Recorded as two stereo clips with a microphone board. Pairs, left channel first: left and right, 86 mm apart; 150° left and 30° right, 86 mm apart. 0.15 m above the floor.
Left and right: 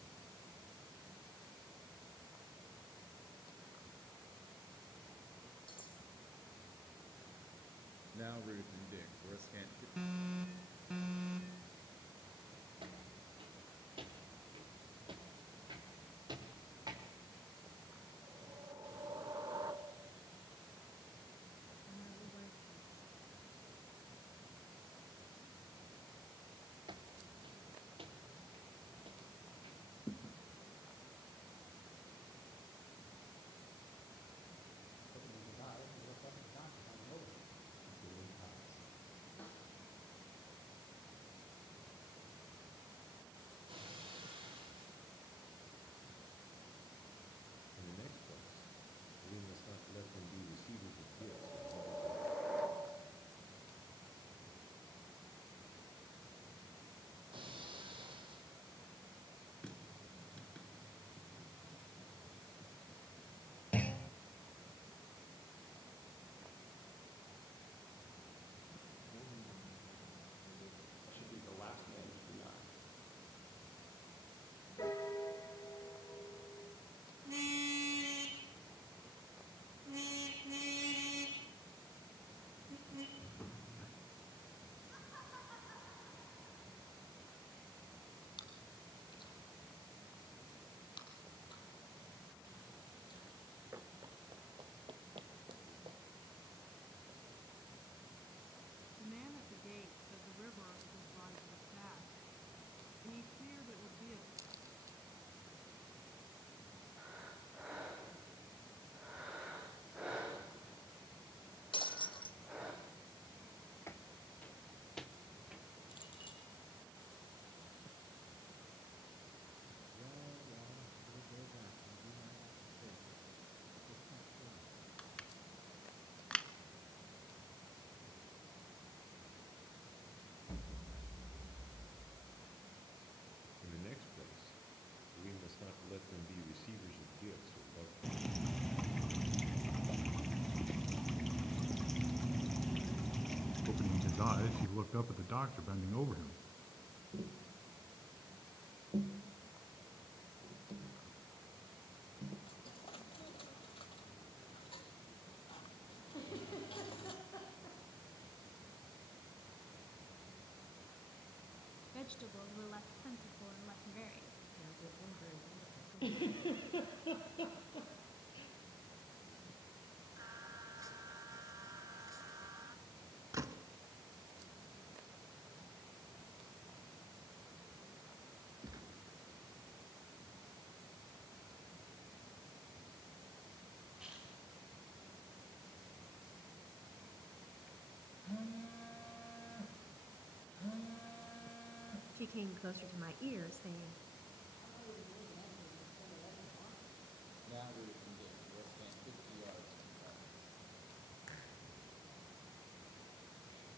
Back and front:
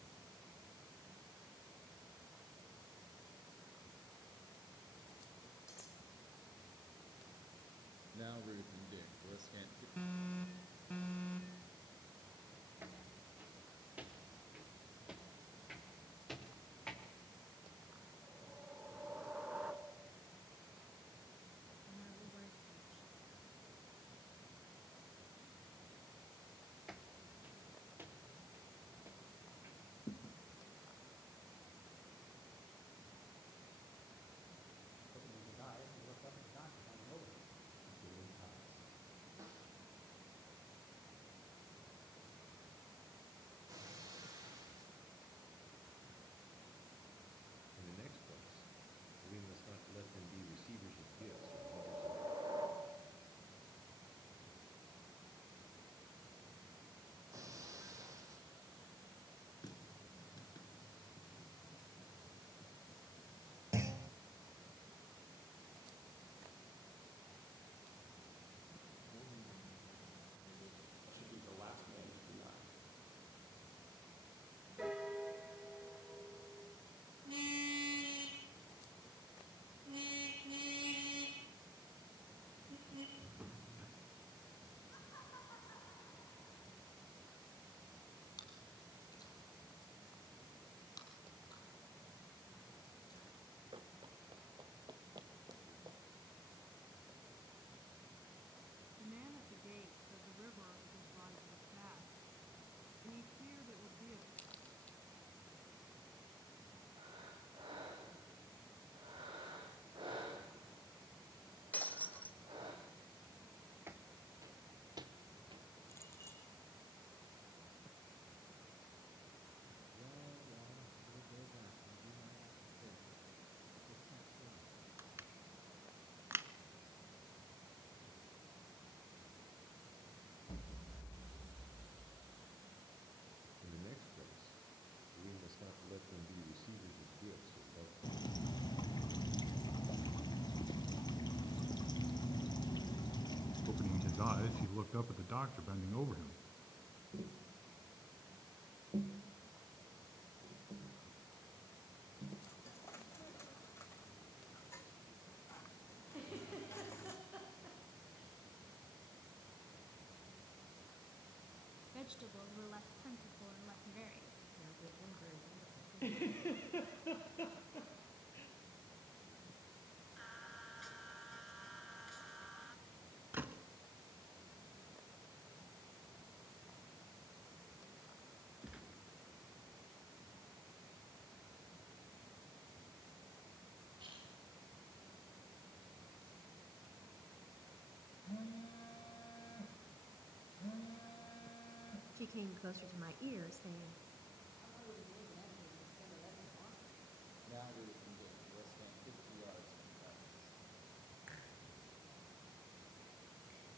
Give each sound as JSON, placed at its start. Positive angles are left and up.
{"t": 5.7, "sound": "cutlery clinking", "azimuth_deg": 95, "distance_m": 5.0}
{"t": 8.1, "sound": "a man speaking", "azimuth_deg": -35, "distance_m": 1.7}
{"t": 10.0, "sound": "an alarm", "azimuth_deg": -160, "distance_m": 1.5}
{"t": 12.8, "sound": "footsteps", "azimuth_deg": -95, "distance_m": 6.5}
{"t": 18.3, "sound": "a whoosh", "azimuth_deg": -105, "distance_m": 0.8}
{"t": 21.9, "sound": "a woman speaking", "azimuth_deg": 55, "distance_m": 2.0}
{"t": 26.9, "sound": "footsteps", "azimuth_deg": -115, "distance_m": 1.8}
{"t": 30.1, "sound": "a thud", "azimuth_deg": 165, "distance_m": 1.2}
{"t": 35.1, "sound": "a man speaking", "azimuth_deg": 70, "distance_m": 6.0}
{"t": 37.9, "sound": "a man speaking", "azimuth_deg": 35, "distance_m": 6.5}
{"t": 39.4, "sound": "a snare drum", "azimuth_deg": 20, "distance_m": 5.5}
{"t": 43.7, "sound": "breaking glass", "azimuth_deg": -75, "distance_m": 7.5}
{"t": 47.8, "sound": "a man speaking", "azimuth_deg": 45, "distance_m": 2.5}
{"t": 51.2, "sound": "a whoosh", "azimuth_deg": -5, "distance_m": 2.5}
{"t": 57.3, "sound": "breaking glass", "azimuth_deg": -80, "distance_m": 3.0}
{"t": 59.6, "sound": "a running tap", "azimuth_deg": 165, "distance_m": 1.3}
{"t": 63.7, "sound": "a clunk", "azimuth_deg": 20, "distance_m": 0.6}
{"t": 69.1, "sound": "a man speaking", "azimuth_deg": 110, "distance_m": 7.0}
{"t": 71.1, "sound": "a man speaking", "azimuth_deg": 25, "distance_m": 5.5}
{"t": 74.8, "sound": "a piano", "azimuth_deg": 50, "distance_m": 1.5}
{"t": 77.2, "sound": "a car horn", "azimuth_deg": -35, "distance_m": 5.0}
{"t": 83.2, "sound": "a drawer", "azimuth_deg": 35, "distance_m": 0.6}
{"t": 84.9, "sound": "laughter", "azimuth_deg": 175, "distance_m": 1.8}
{"t": 88.4, "sound": "chewing", "azimuth_deg": 115, "distance_m": 3.0}
{"t": 93.7, "sound": "running footsteps", "azimuth_deg": -25, "distance_m": 0.6}
{"t": 99.0, "sound": "a woman speaking", "azimuth_deg": -5, "distance_m": 1.0}
{"t": 104.4, "sound": "a crack", "azimuth_deg": -140, "distance_m": 1.5}
{"t": 107.0, "sound": "breathing", "azimuth_deg": -10, "distance_m": 5.0}
{"t": 111.7, "sound": "breaking glass", "azimuth_deg": 80, "distance_m": 1.5}
{"t": 113.9, "sound": "footsteps", "azimuth_deg": 30, "distance_m": 2.0}
{"t": 115.9, "sound": "a clink", "azimuth_deg": 90, "distance_m": 3.0}
{"t": 119.9, "sound": "a man speaking", "azimuth_deg": -55, "distance_m": 2.0}
{"t": 125.0, "sound": "crushing", "azimuth_deg": 15, "distance_m": 0.9}
{"t": 130.5, "sound": "an explosion", "azimuth_deg": 135, "distance_m": 4.5}
{"t": 133.6, "sound": "a man speaking", "azimuth_deg": -5, "distance_m": 3.0}
{"t": 138.0, "sound": "dripping", "azimuth_deg": 175, "distance_m": 0.7}
{"t": 143.7, "sound": "a man speaking", "azimuth_deg": -60, "distance_m": 1.1}
{"t": 147.1, "sound": "tapping", "azimuth_deg": -60, "distance_m": 2.5}
{"t": 152.5, "sound": "a dropped coin", "azimuth_deg": 90, "distance_m": 1.1}
{"t": 156.1, "sound": "a giggle", "azimuth_deg": 40, "distance_m": 7.0}
{"t": 161.9, "sound": "a woman speaking", "azimuth_deg": 35, "distance_m": 1.1}
{"t": 164.6, "sound": "a man speaking", "azimuth_deg": 35, "distance_m": 2.0}
{"t": 166.0, "sound": "a giggle", "azimuth_deg": 90, "distance_m": 3.0}
{"t": 170.2, "sound": "singing", "azimuth_deg": -125, "distance_m": 1.7}
{"t": 173.3, "sound": "a gunshot", "azimuth_deg": -80, "distance_m": 0.9}
{"t": 178.6, "sound": "a gunshot", "azimuth_deg": -105, "distance_m": 1.3}
{"t": 184.0, "sound": "a splash", "azimuth_deg": -10, "distance_m": 6.5}
{"t": 188.2, "sound": "a phone buzzing", "azimuth_deg": 165, "distance_m": 3.5}
{"t": 192.2, "sound": "a woman speaking", "azimuth_deg": -50, "distance_m": 1.3}
{"t": 194.6, "sound": "a man speaking", "azimuth_deg": 55, "distance_m": 7.0}
{"t": 197.5, "sound": "a man speaking", "azimuth_deg": -75, "distance_m": 5.0}
{"t": 201.3, "sound": "a crack", "azimuth_deg": 40, "distance_m": 10.0}